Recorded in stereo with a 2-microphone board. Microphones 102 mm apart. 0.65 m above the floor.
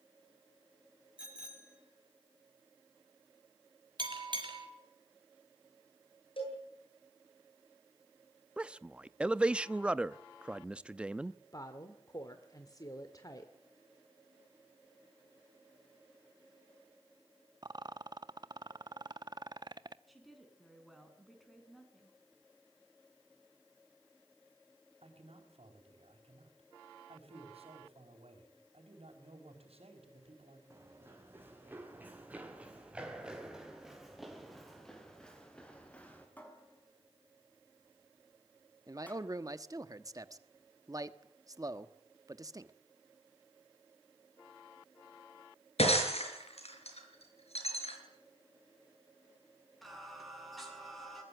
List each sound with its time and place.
1.2 s a bicycle bell: 10° right (ahead or behind), 7 m
4.0 s a bell: 50° right (ahead or behind), 3.5 m
6.4 s a cowbell: 60° left (ahead or behind), 9 m
8.6 s a man speaking: 10° right (ahead or behind), 0.6 m
11.5 s a woman speaking: 40° left (ahead or behind), 1.7 m
17.6 s a rattle: 40° right (ahead or behind), 0.7 m
20.1 s a woman speaking: centre (ahead or behind), 5.5 m
25.0 s a man speaking: 75° right (ahead or behind), 5 m
30.7 s running footsteps: 25° right (ahead or behind), 5.5 m; by 36.3 s 15° left (ahead or behind), 5 m
36.4 s a cupboard door: 15° left (ahead or behind), 5 m
38.9 s a man speaking: 35° right (ahead or behind), 1.2 m
45.8 s breaking glass: 85° left, 5.5 m
49.8 s singing: centre (ahead or behind), 7.5 m